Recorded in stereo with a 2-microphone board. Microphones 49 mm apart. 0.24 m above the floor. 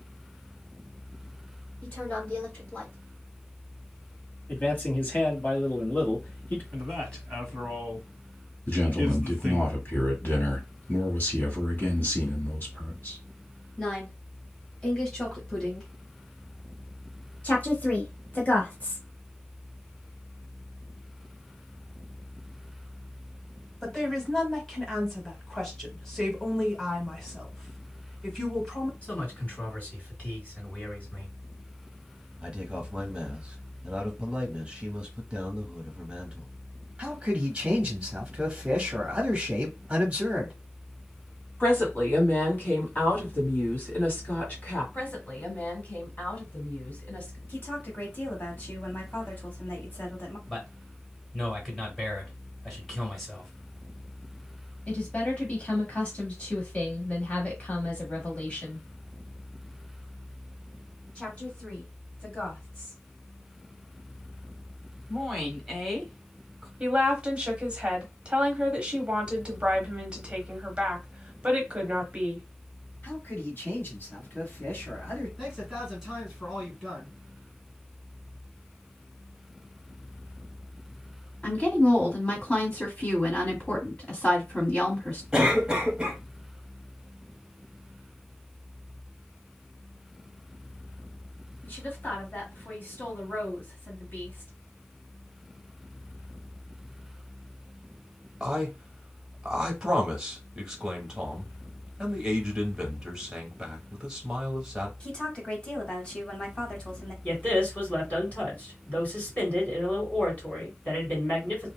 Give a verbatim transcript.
He turned on the electric light. Advancing his hand by little and little, he... And that, after all... The gentleman did thing. not appear at dinner, nor was he ever again seen in those parts. Nine. English chocolate pudding. Chapter three. The Goths. But there is none that can answer that question, save only I myself. If you will promise... So much controversy fatigues and wearies me. I take off my mask, and out of politeness she must put down the hood of her mantle. How could he change himself to a fish or other shape unobserved? Presently a man came out of the mews in a Scotch cap. Presently a man came out of the mews in a... He talked a great deal about you when my father told him that you'd settled at... But, no, I could not bear it. I should kill myself. It is better to become accustomed to a thing than have it come as a revelation. Chapter three. The Goths. Moin, eh? He laughed and shook his head, telling her that she wanted to bribe him into taking her back, but it could not be. How could he change himself to a fish or other? Thanks a thousand times for all you've done. I'm getting old and my clients are few and unimportant, aside from the Elmhurst. You should have thought of that before you stole the rose, said the beast. I, I promise, exclaimed Tom, and the aged inventor sank back with a smile of sat. He talked a great deal about you when my father told him that... Yet this was left untouched, though suspended in a little oratory that had been magnificent.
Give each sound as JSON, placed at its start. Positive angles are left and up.
{"t": 1.8, "sound": "a woman speaking", "side_deg": 25, "distance_m": 2.0}
{"t": 4.5, "sound": "a man speaking", "side_deg": 35, "distance_m": 1.2}
{"t": 6.7, "sound": "a man speaking", "side_deg": 20, "distance_m": 1.5}
{"t": 8.7, "sound": "a man speaking", "side_deg": 45, "distance_m": 1.3}
{"t": 13.8, "sound": "a woman speaking", "side_deg": 15, "distance_m": 1.1}
{"t": 17.4, "sound": "a woman speaking", "side_deg": 35, "distance_m": 1.0}
{"t": 23.8, "sound": "a woman speaking", "side_deg": 10, "distance_m": 1.3}
{"t": 29.0, "sound": "a man speaking", "side_deg": 35, "distance_m": 2.5}
{"t": 32.4, "sound": "a man speaking", "side_deg": -20, "distance_m": 1.0}
{"t": 37.0, "sound": "a man speaking", "side_deg": -20, "distance_m": 1.0}
{"t": 41.6, "sound": "a woman speaking", "side_deg": 40, "distance_m": 1.5}
{"t": 44.9, "sound": "a woman speaking", "side_deg": 35, "distance_m": 1.6}
{"t": 47.5, "sound": "a woman speaking", "side_deg": 40, "distance_m": 1.3}
{"t": 50.5, "sound": "a man speaking", "side_deg": 10, "distance_m": 1.2}
{"t": 54.9, "sound": "a woman speaking", "side_deg": 30, "distance_m": 1.2}
{"t": 61.1, "sound": "a woman speaking", "side_deg": 25, "distance_m": 1.6}
{"t": 65.1, "sound": "a woman speaking", "side_deg": 0, "distance_m": 1.0}
{"t": 66.8, "sound": "a woman speaking", "side_deg": -20, "distance_m": 1.0}
{"t": 73.0, "sound": "a man speaking", "side_deg": 40, "distance_m": 1.5}
{"t": 75.4, "sound": "a man speaking", "side_deg": 0, "distance_m": 2.0}
{"t": 81.4, "sound": "a woman speaking", "side_deg": 25, "distance_m": 1.4}
{"t": 85.3, "sound": "a cough", "side_deg": -15, "distance_m": 1.3}
{"t": 91.6, "sound": "a woman speaking", "side_deg": 40, "distance_m": 1.8}
{"t": 98.4, "sound": "a man speaking", "side_deg": -10, "distance_m": 0.9}
{"t": 105.0, "sound": "a woman speaking", "side_deg": 20, "distance_m": 1.2}
{"t": 107.2, "sound": "a man speaking", "side_deg": 35, "distance_m": 2.0}